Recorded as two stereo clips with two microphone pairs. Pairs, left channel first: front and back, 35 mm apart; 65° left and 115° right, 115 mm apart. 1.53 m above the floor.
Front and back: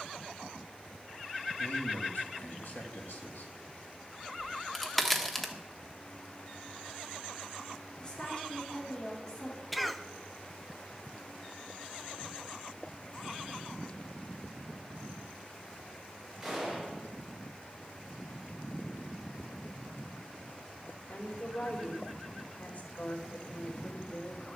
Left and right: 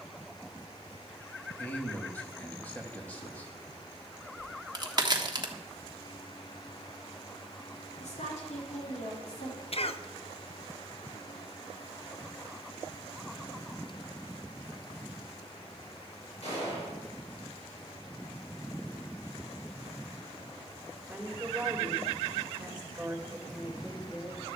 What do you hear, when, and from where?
1.6 s a man speaking: 10° right, 2.5 m
4.4 s a crack: 85° right, 1.3 m
8.0 s a woman speaking: 65° left, 4 m
9.7 s a cough: 90° left, 1.0 m
16.4 s a gunshot: 95° left, 7 m
21.1 s a woman speaking: 35° right, 3 m